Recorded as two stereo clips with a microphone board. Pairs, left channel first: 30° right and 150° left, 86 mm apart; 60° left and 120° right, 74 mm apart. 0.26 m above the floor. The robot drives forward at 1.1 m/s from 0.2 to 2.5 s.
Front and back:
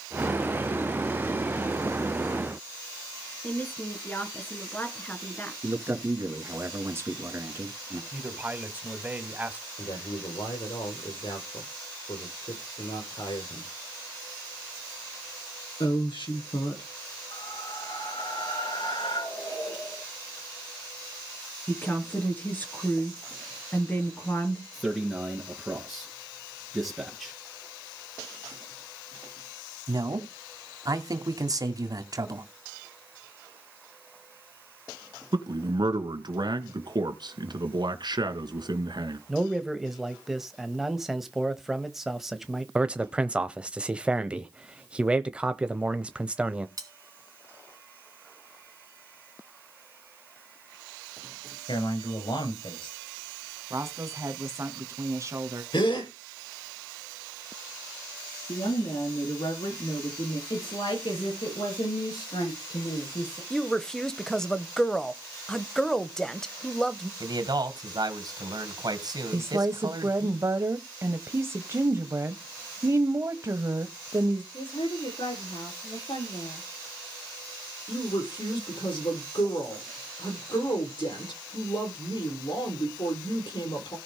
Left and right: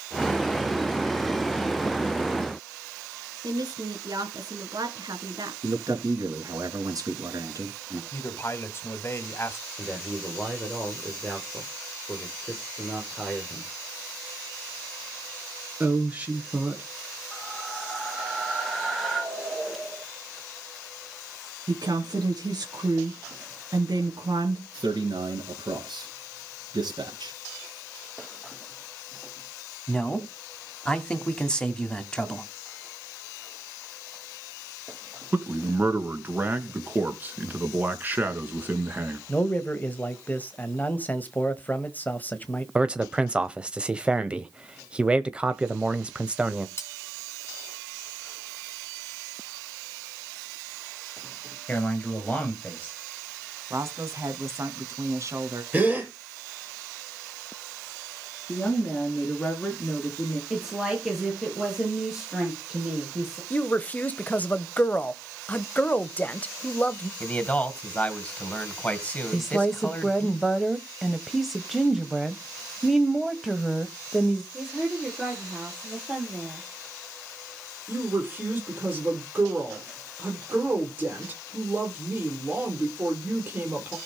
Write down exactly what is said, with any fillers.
They missed me at the office and were glad to have me back. He looked up eagerly, however, when Sweetwater entered. Neither pilots nor they asked that he was alive at all is doubtful, for his trips do not tire him. Oh, she thought. He comforted his crew and then climbed thirty-nine across. Dispatch. No, I think we can save you that trouble. Quickly, the murderer dragged the corpse into the black shadows within the hangar. No river is like this, and none sends forth from itself such might. Over to the Prince office to see Ferrenby. He waved a copy of the morning's Princetonian. Caroline drew a long face. Roscoe's head was sunk between his shoulders. The young man made a reverent note of the nick. It's like as if it was a new strength to me, he said. You refused because of a girl. A girl, Dent, who loved me. For the adults, as I was to learn quite soon, a slice of bread and butter and a piece of gingerbread mean more to her than these. We've heard of your garden house and the fun there. You refused because of a girl. A girl, Dent, who loved me long before you came upon.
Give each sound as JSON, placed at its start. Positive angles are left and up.
{"t": 3.4, "sound": "a woman speaking", "azimuth_deg": -95, "distance_m": 3.5}
{"t": 5.6, "sound": "a man speaking", "azimuth_deg": -150, "distance_m": 3.5}
{"t": 8.1, "sound": "a man speaking", "azimuth_deg": 90, "distance_m": 1.8}
{"t": 9.8, "sound": "a man speaking", "azimuth_deg": -20, "distance_m": 6.5}
{"t": 15.8, "sound": "a woman speaking", "azimuth_deg": -50, "distance_m": 5.0}
{"t": 17.3, "sound": "a whoosh", "azimuth_deg": -30, "distance_m": 3.5}
{"t": 21.7, "sound": "a woman speaking", "azimuth_deg": -95, "distance_m": 3.0}
{"t": 24.7, "sound": "a man speaking", "azimuth_deg": -125, "distance_m": 3.5}
{"t": 29.9, "sound": "a man speaking", "azimuth_deg": 135, "distance_m": 2.0}
{"t": 35.3, "sound": "a man speaking", "azimuth_deg": 175, "distance_m": 2.5}
{"t": 39.3, "sound": "a man speaking", "azimuth_deg": 70, "distance_m": 1.3}
{"t": 42.8, "sound": "a man speaking", "azimuth_deg": -165, "distance_m": 0.9}
{"t": 46.8, "sound": "cutlery clinking", "azimuth_deg": 110, "distance_m": 1.5}
{"t": 51.7, "sound": "a man speaking", "azimuth_deg": -10, "distance_m": 6.0}
{"t": 53.7, "sound": "a woman speaking", "azimuth_deg": -160, "distance_m": 2.0}
{"t": 55.7, "sound": "a gasp", "azimuth_deg": -50, "distance_m": 7.0}
{"t": 58.5, "sound": "a woman speaking", "azimuth_deg": -15, "distance_m": 3.0}
{"t": 60.5, "sound": "a woman speaking", "azimuth_deg": -35, "distance_m": 7.5}
{"t": 63.5, "sound": "a woman speaking", "azimuth_deg": 40, "distance_m": 1.0}
{"t": 67.2, "sound": "a man speaking", "azimuth_deg": 130, "distance_m": 2.5}
{"t": 69.3, "sound": "a woman speaking", "azimuth_deg": 150, "distance_m": 1.0}
{"t": 74.5, "sound": "a woman speaking", "azimuth_deg": -30, "distance_m": 9.0}
{"t": 77.9, "sound": "a woman speaking", "azimuth_deg": -50, "distance_m": 6.5}